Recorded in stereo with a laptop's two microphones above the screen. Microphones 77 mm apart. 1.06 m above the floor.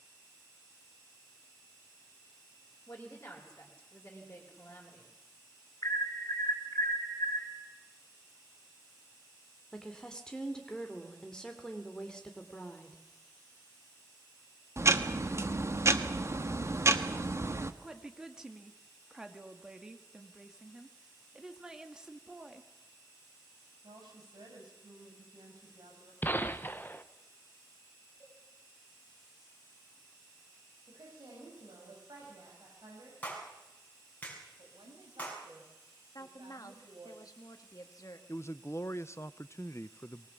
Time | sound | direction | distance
2.9 | a woman speaking | 40° left (ahead or behind) | 3.5 m
5.8 | an alarm | 50° left (ahead or behind) | 4.5 m
9.7 | a woman speaking | 10° left (ahead or behind) | 3 m
14.8 | ticking | 35° right (ahead or behind) | 1.3 m
17.8 | a woman speaking | 10° right (ahead or behind) | 2.5 m
23.8 | a woman speaking | 65° right (ahead or behind) | 6 m
26.2 | a gunshot | 25° left (ahead or behind) | 0.8 m
28.2 | a cowbell | 30° left (ahead or behind) | 7.5 m
30.9 | a woman speaking | 60° right (ahead or behind) | 7.5 m
33.2 | a clap | 20° left (ahead or behind) | 7.5 m
34.6 | a woman speaking | 85° right | 5.5 m
36.1 | a woman speaking | 50° left (ahead or behind) | 1.7 m
38.3 | a man speaking | 35° left (ahead or behind) | 0.6 m